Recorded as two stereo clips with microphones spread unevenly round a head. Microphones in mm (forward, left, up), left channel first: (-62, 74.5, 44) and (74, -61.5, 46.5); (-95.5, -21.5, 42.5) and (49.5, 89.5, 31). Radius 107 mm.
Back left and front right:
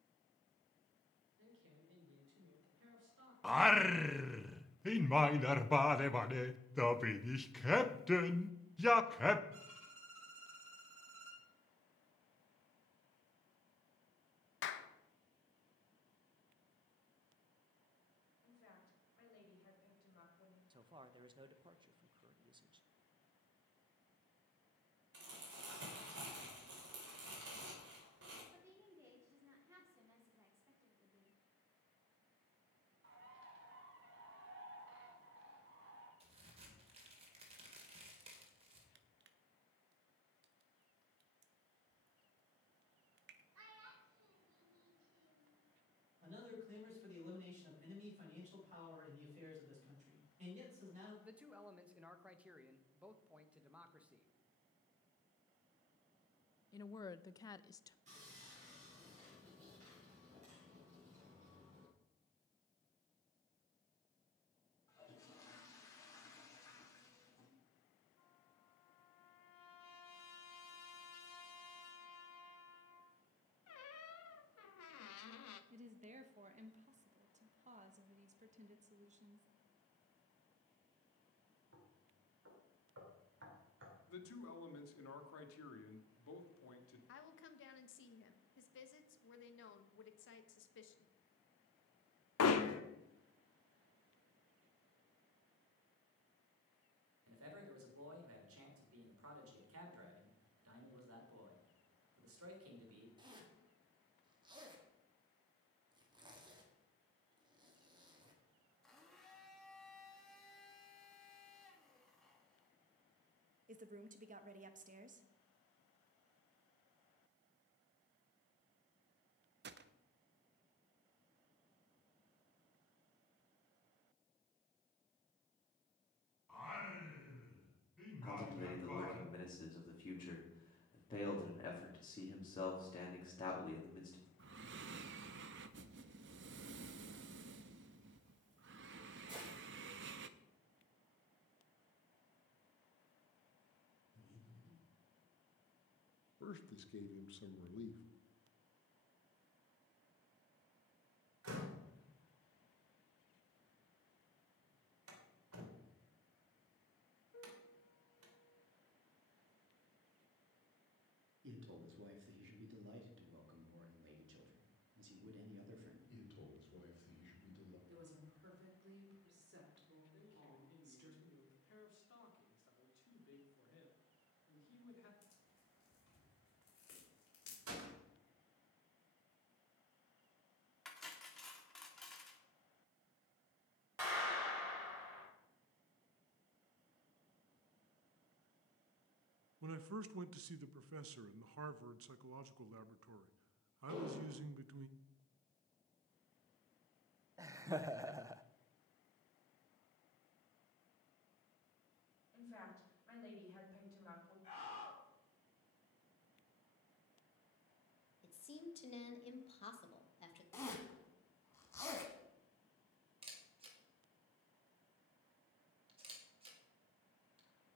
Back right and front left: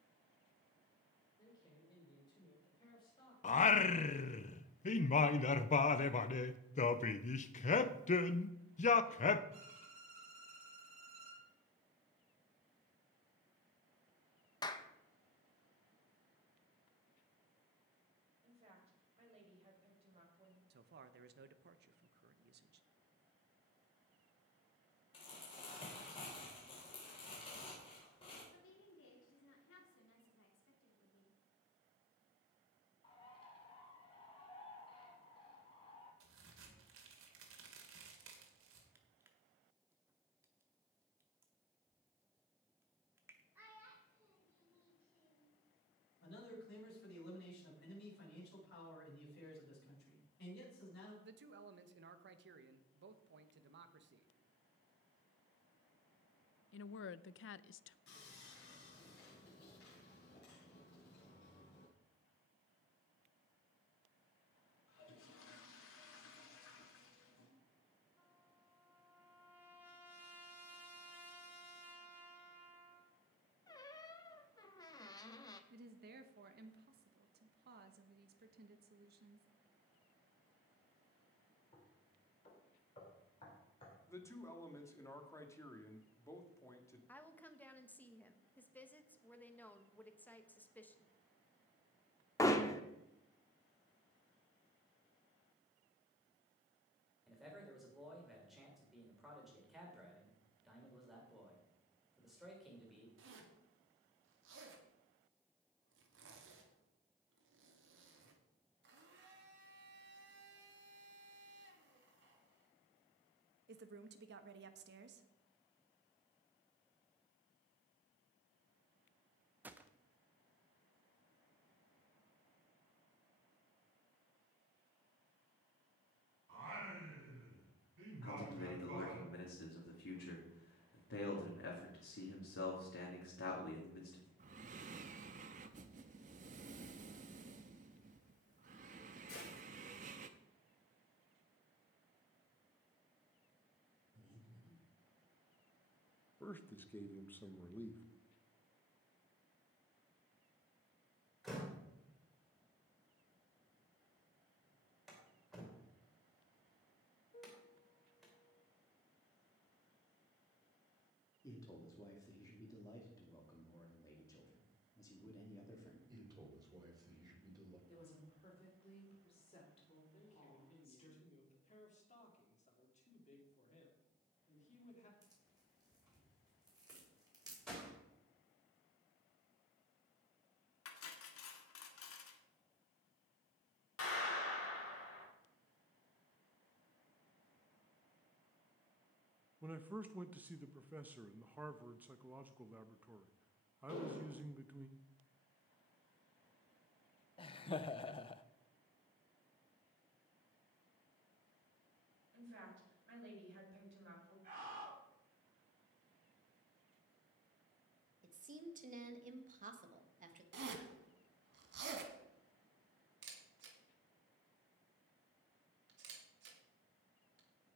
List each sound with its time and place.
1.4 s a man speaking: 70° right, 3 m; by 3.3 s 75° right, 5 m
3.4 s singing: 135° right, 0.5 m
9.5 s a violin: 25° right, 2.5 m
14.6 s a clap: 150° left, 1.0 m
18.4 s a woman speaking: 95° left, 4.5 m
20.7 s a man speaking: 20° left, 0.9 m
25.1 s crumpling: 75° right, 4 m
28.5 s a woman speaking: 120° right, 3 m
33.0 s a bird: 80° right, 2 m
36.2 s a crack: 15° left, 2.5 m
39.0 s crushing: 40° right, 0.6 m
43.5 s a child speaking: 45° right, 3 m
46.2 s a man speaking: 100° right, 6 m
51.2 s a man speaking: 40° left, 1.1 m
56.7 s a woman speaking: 155° right, 0.5 m
58.1 s sawing: 100° right, 6 m
64.9 s a toilet flushing: 150° right, 1.9 m
68.2 s a trumpet: 120° left, 3.5 m
73.7 s a squeak: 150° left, 0.9 m
75.7 s a woman speaking: 5° left, 1.1 m
81.7 s knocking: 75° right, 2.5 m
84.1 s a man speaking: 140° left, 1.8 m
87.1 s a woman speaking: 135° left, 1.4 m
92.4 s hammering: 145° left, 1.0 m
97.3 s a man speaking: 50° right, 3 m
103.2 s a zipper: 25° left, 2 m
108.8 s a blender: 50° left, 2.5 m
113.7 s a woman speaking: 5° left, 1.1 m
119.6 s a gunshot: 40° right, 0.7 m
126.5 s singing: 50° left, 5 m
128.2 s a man speaking: 155° right, 2.5 m
134.4 s breathing: 20° right, 0.5 m
139.3 s a gunshot: 115° right, 7.5 m
144.1 s breathing: 100° left, 5.5 m
146.4 s a man speaking: 135° left, 1.2 m
151.4 s a door slam: 55° right, 2.5 m
157.3 s a piano: 165° left, 1.9 m
161.4 s a man speaking: 65° right, 2.5 m
166.1 s a man speaking: 105° left, 4.5 m
167.9 s a woman speaking: 80° right, 3.5 m
170.1 s a man speaking: 165° left, 2 m
175.2 s tearing paper: 105° left, 5 m
177.7 s a gunshot: 55° right, 3.5 m
180.8 s cutlery clinking: 135° right, 1.6 m
184.0 s a clap: 120° right, 6 m
189.6 s a man speaking: 45° right, 0.7 m
193.9 s an explosion: 115° right, 6.5 m
197.4 s laughter: 105° right, 0.5 m
202.3 s a woman speaking: 60° left, 7 m
204.4 s a scream: 75° left, 3 m
208.2 s a woman speaking: 80° left, 1.6 m
210.5 s a zipper: 60° left, 1.6 m
213.2 s a camera shutter: 15° left, 2.5 m